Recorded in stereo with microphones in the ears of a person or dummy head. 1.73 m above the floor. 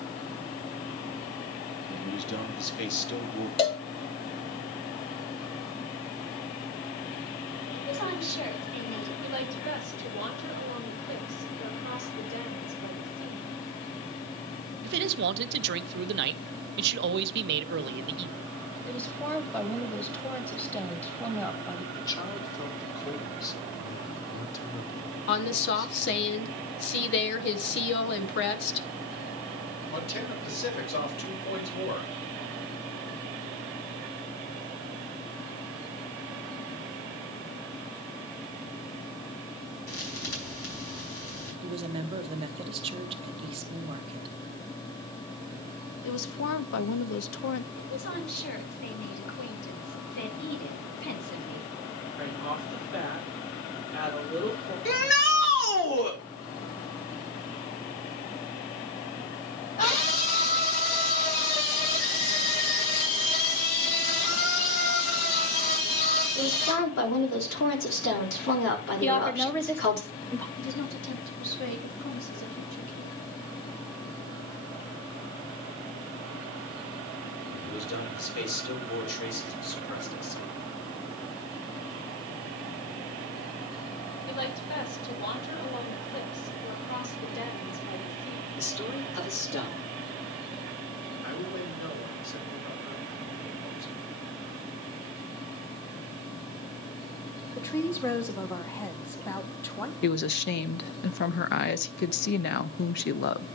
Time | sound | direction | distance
1.9 | a man speaking | 65° left (ahead or behind) | 1.7 m
3.6 | a cowbell | 25° left (ahead or behind) | 0.8 m
7.7 | a woman speaking | 80° left | 7.5 m
9.2 | a woman speaking | 75° left (ahead or behind) | 6.5 m
14.8 | a man speaking | 60° right (ahead or behind) | 0.6 m
18.9 | a woman speaking | 5° left (ahead or behind) | 1.9 m
21.9 | a man speaking | 20° left (ahead or behind) | 1.8 m
25.3 | a woman speaking | 60° left (ahead or behind) | 1.1 m
29.9 | a man speaking | 55° left (ahead or behind) | 3.5 m
39.9 | a thud | 70° left (ahead or behind) | 4.5 m
41.6 | a woman speaking | 35° right (ahead or behind) | 0.9 m
46.0 | a woman speaking | 75° left (ahead or behind) | 0.5 m
47.8 | a woman speaking | 55° left (ahead or behind) | 2 m
52.2 | a woman speaking | 65° left (ahead or behind) | 5 m
54.9 | a shout | 55° left (ahead or behind) | 2.5 m
59.8 | a scream | 45° left (ahead or behind) | 1.7 m
66.3 | a woman speaking | 60° left (ahead or behind) | 3.5 m
69.0 | a woman speaking | 10° left (ahead or behind) | 1.2 m
70.6 | a woman speaking | 65° left (ahead or behind) | 3 m
77.5 | a man speaking | 80° left | 6.5 m
84.3 | a woman speaking | 50° left (ahead or behind) | 3 m
88.6 | a man speaking | 75° left (ahead or behind) | 4.5 m
91.2 | a man speaking | 75° left (ahead or behind) | 6 m
97.5 | a woman speaking | 15° left (ahead or behind) | 1.2 m
100.0 | a woman speaking | 55° left (ahead or behind) | 0.5 m